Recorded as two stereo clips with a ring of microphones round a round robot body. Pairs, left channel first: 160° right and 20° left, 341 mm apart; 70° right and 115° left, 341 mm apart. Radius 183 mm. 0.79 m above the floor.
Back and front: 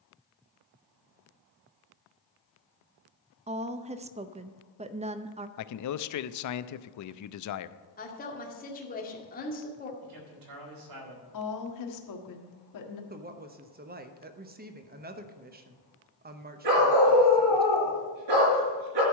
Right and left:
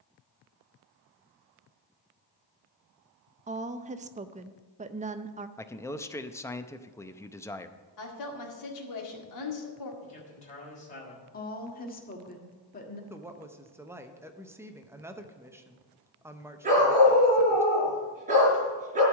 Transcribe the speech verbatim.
All have spoken, but none are. I can illustrate it scientifically if you desire. I felt my situation He unsupported. kept entirely silent. All have spoken, but none. So what was his delight at receiving another commission on March twenty-fourth, seventeen eighty.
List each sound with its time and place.
3.5 s a woman speaking: 70° left, 0.6 m
5.6 s a man speaking: 150° right, 0.6 m
8.0 s a woman speaking: 95° right, 2.0 m
10.0 s a man speaking: straight ahead, 3.5 m
11.3 s a woman speaking: 130° right, 1.6 m
13.1 s a woman speaking: 40° left, 0.9 m
16.6 s a dog barking: 45° left, 5 m